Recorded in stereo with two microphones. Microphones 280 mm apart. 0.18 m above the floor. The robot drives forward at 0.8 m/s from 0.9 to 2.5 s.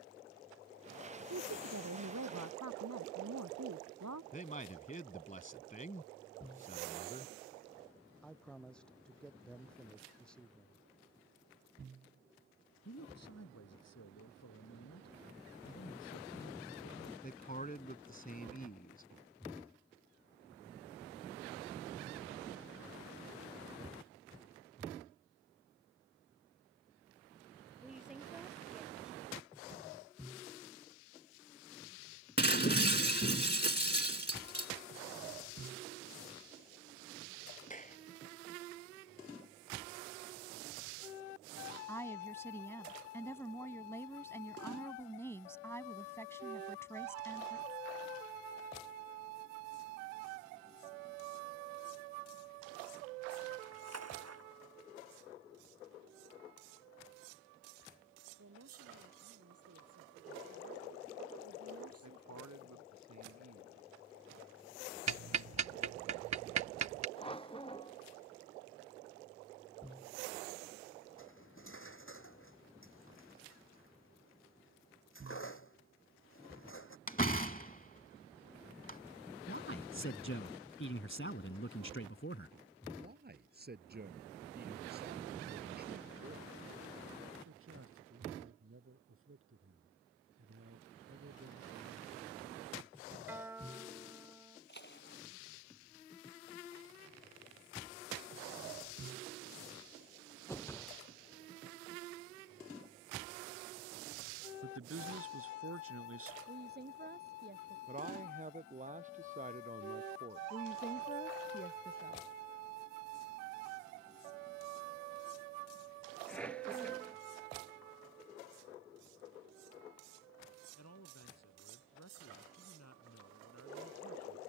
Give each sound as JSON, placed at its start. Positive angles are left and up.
{"t": 1.3, "sound": "a woman speaking", "side_deg": -75}
{"t": 4.3, "sound": "a man speaking", "side_deg": 30}
{"t": 8.2, "sound": "a man speaking", "side_deg": 5}
{"t": 12.8, "sound": "a man speaking", "side_deg": 65}
{"t": 17.2, "sound": "a man speaking", "side_deg": 30}
{"t": 23.8, "sound": "a thud", "side_deg": -15}
{"t": 27.8, "sound": "a woman speaking", "side_deg": 0}
{"t": 32.4, "sound": "breaking glass", "side_deg": 35}
{"t": 37.6, "sound": "a clap", "side_deg": 25}
{"t": 41.9, "sound": "a woman speaking", "side_deg": 10}
{"t": 53.6, "sound": "a splash", "side_deg": -60}
{"t": 58.4, "sound": "a woman speaking", "side_deg": -60}
{"t": 62.0, "sound": "a man speaking", "side_deg": -75}
{"t": 65.1, "sound": "ticking", "side_deg": -75}
{"t": 67.2, "sound": "a squeak", "side_deg": 20}
{"t": 71.2, "sound": "cutlery clinking", "side_deg": 45}
{"t": 77.1, "sound": "a door slam", "side_deg": 30}
{"t": 79.5, "sound": "a man speaking", "side_deg": 45}
{"t": 83.0, "sound": "a man speaking", "side_deg": -35}
{"t": 87.5, "sound": "a man speaking", "side_deg": -50}
{"t": 93.3, "sound": "a guitar", "side_deg": -10}
{"t": 94.7, "sound": "a splash", "side_deg": 40}
{"t": 100.5, "sound": "a whoosh", "side_deg": 10}
{"t": 104.6, "sound": "a man speaking", "side_deg": -55}
{"t": 106.5, "sound": "a woman speaking", "side_deg": -35}
{"t": 107.9, "sound": "a man speaking", "side_deg": -25}
{"t": 110.5, "sound": "a woman speaking", "side_deg": 30}
{"t": 116.3, "sound": "a squeak", "side_deg": 5}
{"t": 120.8, "sound": "a man speaking", "side_deg": 70}